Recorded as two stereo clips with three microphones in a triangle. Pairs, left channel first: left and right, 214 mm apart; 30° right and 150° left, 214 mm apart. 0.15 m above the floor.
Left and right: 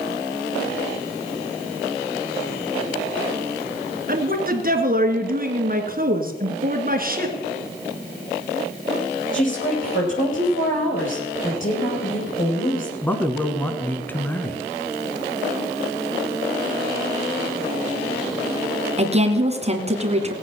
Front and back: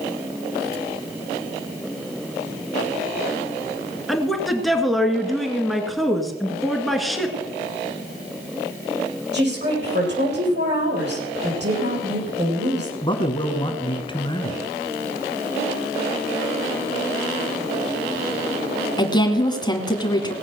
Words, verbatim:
And what the devil are you doing in my clothes and aboard my ship? She screamed for twenty-four hours and did not make the least. Mother will want me to marry. Again he was tempted to return.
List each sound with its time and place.
4.1 s a woman speaking: 120° right, 2 m
9.3 s a woman speaking: 115° left, 8.5 m
13.0 s a man speaking: 15° left, 1.5 m
19.0 s a woman speaking: 80° right, 1.8 m